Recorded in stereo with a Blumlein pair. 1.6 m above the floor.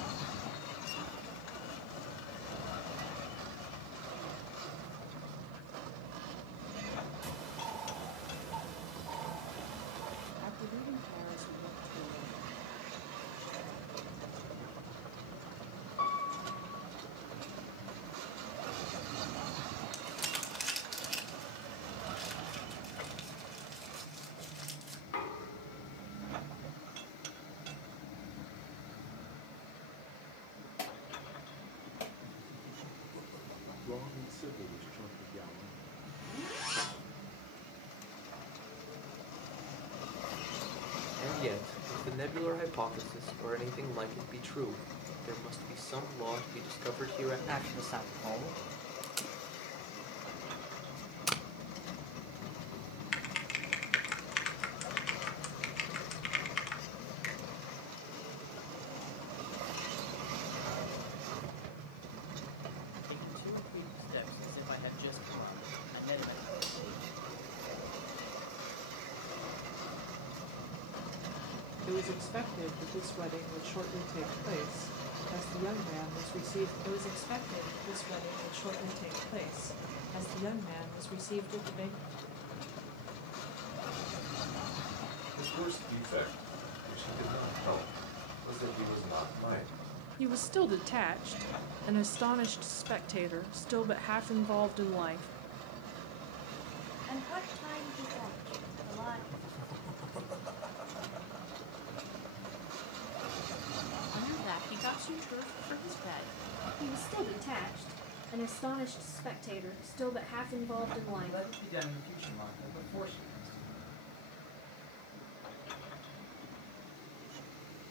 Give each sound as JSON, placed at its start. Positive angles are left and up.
{"t": 7.2, "sound": "a bird", "azimuth_deg": -10, "distance_m": 1.7}
{"t": 10.4, "sound": "a woman speaking", "azimuth_deg": -60, "distance_m": 0.6}
{"t": 16.0, "sound": "a piano", "azimuth_deg": 60, "distance_m": 3.0}
{"t": 19.9, "sound": "crumpling", "azimuth_deg": 5, "distance_m": 3.0}
{"t": 25.1, "sound": "knocking", "azimuth_deg": 55, "distance_m": 1.6}
{"t": 30.8, "sound": "an alarm", "azimuth_deg": 55, "distance_m": 2.5}
{"t": 32.2, "sound": "laughter", "azimuth_deg": 70, "distance_m": 3.5}
{"t": 33.9, "sound": "a man speaking", "azimuth_deg": 15, "distance_m": 2.0}
{"t": 36.1, "sound": "a zipper", "azimuth_deg": 20, "distance_m": 2.0}
{"t": 41.2, "sound": "a man speaking", "azimuth_deg": 0, "distance_m": 1.9}
{"t": 47.5, "sound": "a man speaking", "azimuth_deg": 0, "distance_m": 2.5}
{"t": 49.0, "sound": "tape being pulled", "azimuth_deg": 0, "distance_m": 0.9}
{"t": 53.1, "sound": "typing on a keyboard", "azimuth_deg": 25, "distance_m": 1.3}
{"t": 57.2, "sound": "a finger snap", "azimuth_deg": 30, "distance_m": 2.0}
{"t": 63.1, "sound": "a man speaking", "azimuth_deg": 70, "distance_m": 0.7}
{"t": 66.6, "sound": "cutlery clinking", "azimuth_deg": 10, "distance_m": 3.0}
{"t": 71.9, "sound": "a woman speaking", "azimuth_deg": -5, "distance_m": 1.5}
{"t": 76.8, "sound": "a woman speaking", "azimuth_deg": 40, "distance_m": 2.0}
{"t": 85.4, "sound": "a man speaking", "azimuth_deg": 65, "distance_m": 5.5}
{"t": 90.2, "sound": "a woman speaking", "azimuth_deg": -50, "distance_m": 0.7}
{"t": 97.1, "sound": "a woman speaking", "azimuth_deg": -5, "distance_m": 2.5}
{"t": 99.3, "sound": "laughter", "azimuth_deg": 5, "distance_m": 3.0}
{"t": 104.1, "sound": "a woman speaking", "azimuth_deg": 45, "distance_m": 1.2}
{"t": 106.8, "sound": "a woman speaking", "azimuth_deg": 15, "distance_m": 2.5}
{"t": 111.1, "sound": "a man speaking", "azimuth_deg": 65, "distance_m": 6.0}